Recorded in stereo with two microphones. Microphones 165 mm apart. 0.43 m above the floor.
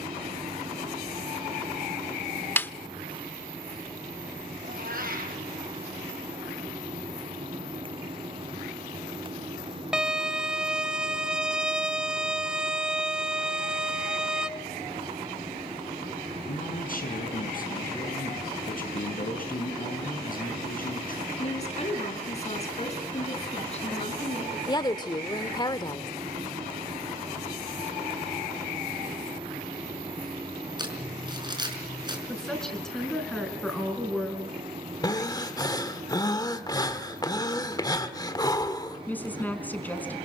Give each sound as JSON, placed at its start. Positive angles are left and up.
{"t": 2.6, "sound": "a snare drum", "side_deg": 15, "distance_m": 0.6}
{"t": 4.6, "sound": "a cat meowing", "side_deg": -60, "distance_m": 3.0}
{"t": 9.9, "sound": "a violin", "side_deg": -5, "distance_m": 0.9}
{"t": 16.5, "sound": "a man speaking", "side_deg": 60, "distance_m": 6.0}
{"t": 21.4, "sound": "a woman speaking", "side_deg": 40, "distance_m": 4.5}
{"t": 24.7, "sound": "a woman speaking", "side_deg": 25, "distance_m": 1.1}
{"t": 30.8, "sound": "crumpling", "side_deg": -25, "distance_m": 5.5}
{"t": 32.3, "sound": "a woman speaking", "side_deg": 5, "distance_m": 5.0}
{"t": 35.0, "sound": "breathing", "side_deg": 25, "distance_m": 1.4}
{"t": 39.1, "sound": "a woman speaking", "side_deg": 10, "distance_m": 4.0}